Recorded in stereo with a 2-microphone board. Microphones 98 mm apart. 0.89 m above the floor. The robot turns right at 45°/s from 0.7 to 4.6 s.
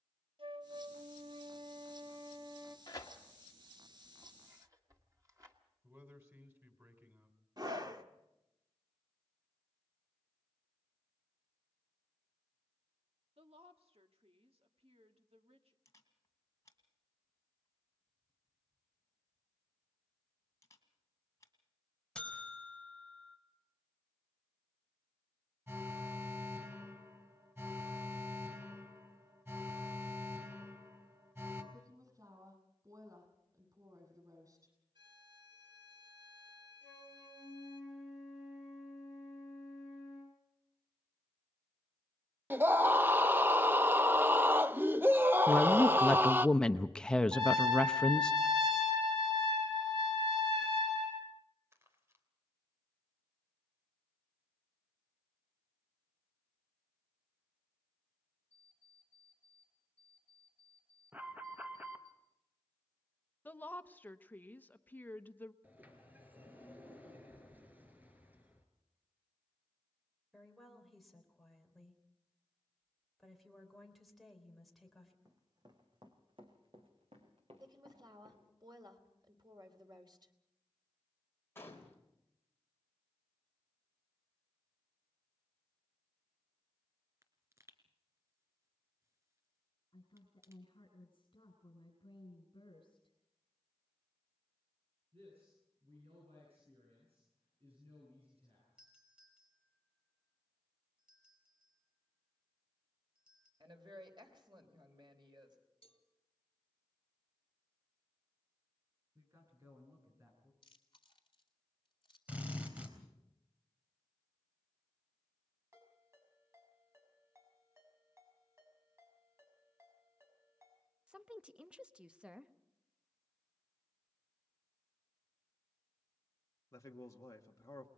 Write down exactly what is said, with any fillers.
The weather seems to be breaking up. The lobster trees appeared the rich. Put in the flour, boil up, and pour over the roast. Do I look like a woman who cares about a reference? The lobster trees appeared the... Very well, he said quietly. But if you are going to stay, you must take off... Thicken with flour, boil up, and pour over the roast. I thought that my heart would stop or my brain burst. This, we know by experience, is no easy task. And a very excellent young man he is. We've got to go and look at that. Something to interest you, sir. Leffingwell's wife, a powerful...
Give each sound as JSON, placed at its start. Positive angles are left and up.
{"t": 0.4, "sound": "a flute", "azimuth_deg": -120, "distance_m": 1.1}
{"t": 2.9, "sound": "tearing paper", "side_deg": 40, "distance_m": 1.8}
{"t": 5.8, "sound": "a man speaking", "side_deg": -25, "distance_m": 3.0}
{"t": 7.6, "sound": "a scream", "side_deg": -40, "distance_m": 1.9}
{"t": 13.4, "sound": "a woman speaking", "side_deg": -75, "distance_m": 1.7}
{"t": 15.8, "sound": "a camera shutter", "side_deg": 35, "distance_m": 2.5}
{"t": 22.1, "sound": "a buzzer", "side_deg": 10, "distance_m": 4.0}
{"t": 25.7, "sound": "an alarm", "side_deg": -30, "distance_m": 3.5}
{"t": 31.7, "sound": "a woman speaking", "side_deg": -35, "distance_m": 9.0}
{"t": 35.0, "sound": "a violin", "side_deg": -50, "distance_m": 2.5}
{"t": 36.8, "sound": "a flute", "side_deg": 0, "distance_m": 9.0}
{"t": 42.5, "sound": "a scream", "side_deg": -20, "distance_m": 0.6}
{"t": 45.5, "sound": "a woman speaking", "side_deg": 10, "distance_m": 0.7}
{"t": 47.3, "sound": "a trumpet", "side_deg": -60, "distance_m": 5.5}
{"t": 51.7, "sound": "crumpling", "side_deg": -25, "distance_m": 3.0}
{"t": 58.5, "sound": "an alarm clock", "side_deg": -75, "distance_m": 8.5}
{"t": 61.1, "sound": "an alarm", "side_deg": -15, "distance_m": 1.4}
{"t": 63.5, "sound": "a woman speaking", "side_deg": 20, "distance_m": 0.9}
{"t": 65.6, "sound": "a sliding door", "side_deg": -15, "distance_m": 3.0}
{"t": 70.3, "sound": "a woman speaking", "side_deg": 0, "distance_m": 4.0}
{"t": 75.2, "sound": "running footsteps", "side_deg": -35, "distance_m": 3.0}
{"t": 77.6, "sound": "a woman speaking", "side_deg": -45, "distance_m": 3.0}
{"t": 81.5, "sound": "a gunshot", "side_deg": 25, "distance_m": 3.5}
{"t": 87.2, "sound": "a pop", "side_deg": -30, "distance_m": 1.9}
{"t": 89.9, "sound": "a woman speaking", "side_deg": 50, "distance_m": 7.0}
{"t": 95.1, "sound": "a man speaking", "side_deg": -75, "distance_m": 9.5}
{"t": 98.8, "sound": "a doorbell", "side_deg": -10, "distance_m": 5.5}
{"t": 103.6, "sound": "a woman speaking", "side_deg": -50, "distance_m": 3.5}
{"t": 105.8, "sound": "a cowbell", "side_deg": 70, "distance_m": 2.0}
{"t": 109.2, "sound": "a man speaking", "side_deg": -30, "distance_m": 9.0}
{"t": 110.6, "sound": "chewing", "side_deg": 50, "distance_m": 2.5}
{"t": 112.3, "sound": "a drill", "side_deg": -15, "distance_m": 4.0}
{"t": 115.7, "sound": "a ringtone", "side_deg": -30, "distance_m": 5.5}
{"t": 121.1, "sound": "a woman speaking", "side_deg": -10, "distance_m": 0.8}
{"t": 126.7, "sound": "a man speaking", "side_deg": 30, "distance_m": 1.6}